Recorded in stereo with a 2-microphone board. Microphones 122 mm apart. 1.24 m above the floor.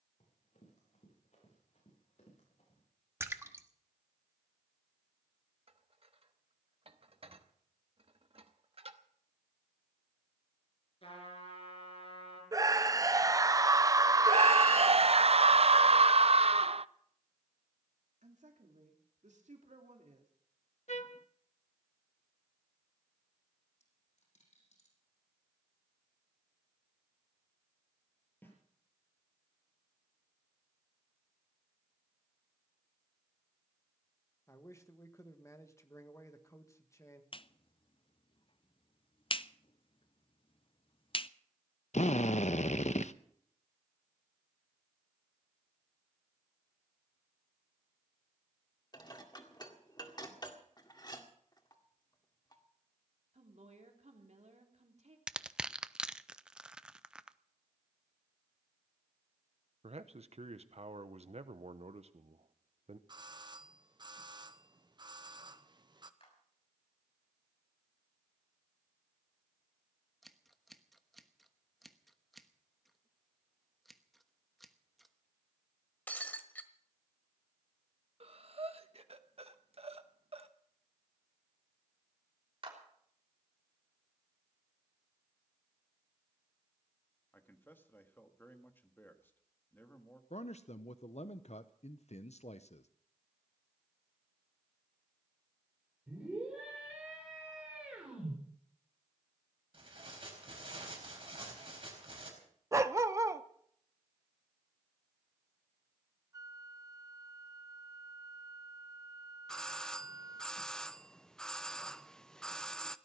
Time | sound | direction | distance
0.2 | running footsteps | 70° left (ahead or behind) | 6.5 m
3.2 | a splash | 20° right (ahead or behind) | 1.2 m
5.7 | dishes clattering | 50° right (ahead or behind) | 1.0 m
11.0 | a trumpet | 50° left (ahead or behind) | 5.5 m
12.5 | a scream | 30° right (ahead or behind) | 0.5 m
14.3 | a scream | 55° right (ahead or behind) | 0.6 m
18.2 | a woman speaking | 75° right (ahead or behind) | 2.5 m
20.9 | a trumpet | 65° left (ahead or behind) | 0.9 m
23.8 | a dropped coin | 70° left (ahead or behind) | 5 m
28.4 | a snare drum | 15° left (ahead or behind) | 5 m
34.5 | a man speaking | 25° left (ahead or behind) | 1.4 m
37.3 | a clap | 45° left (ahead or behind) | 0.5 m
41.9 | a drill | 70° left (ahead or behind) | 0.6 m
48.9 | dishes clattering | 35° left (ahead or behind) | 2.0 m
53.3 | a woman speaking | 65° right (ahead or behind) | 3 m
55.3 | crushing | 10° right (ahead or behind) | 0.5 m
59.8 | a man speaking | 60° right (ahead or behind) | 1.0 m
63.1 | a doorbell | 35° right (ahead or behind) | 0.8 m
66.2 | a clap | 55° left (ahead or behind) | 6.5 m
70.2 | scissors | centre (ahead or behind) | 1.0 m
76.1 | breaking glass | 15° left (ahead or behind) | 1.4 m
78.2 | breathing | 55° right (ahead or behind) | 1.0 m
82.6 | a clap | 45° right (ahead or behind) | 3.5 m
87.3 | a man speaking | 15° left (ahead or behind) | 1.7 m
90.3 | a man speaking | 65° left (ahead or behind) | 0.6 m
96.1 | a scream | 5° right (ahead or behind) | 5.5 m
99.7 | tearing paper | 45° right (ahead or behind) | 5 m
102.7 | a dog barking | 25° right (ahead or behind) | 0.7 m
106.3 | a flute | 30° right (ahead or behind) | 0.7 m
109.5 | a doorbell | 5° left (ahead or behind) | 0.5 m